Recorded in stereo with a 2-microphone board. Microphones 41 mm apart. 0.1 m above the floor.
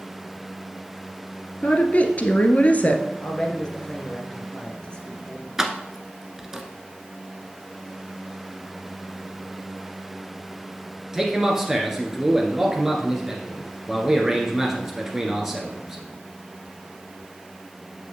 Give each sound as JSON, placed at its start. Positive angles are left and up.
{"t": 1.6, "sound": "a woman speaking", "side_deg": 35, "distance_m": 1.5}
{"t": 3.2, "sound": "a man speaking", "side_deg": 20, "distance_m": 2.0}
{"t": 5.6, "sound": "keys jangling", "side_deg": -10, "distance_m": 1.0}
{"t": 11.1, "sound": "a man speaking", "side_deg": -15, "distance_m": 1.8}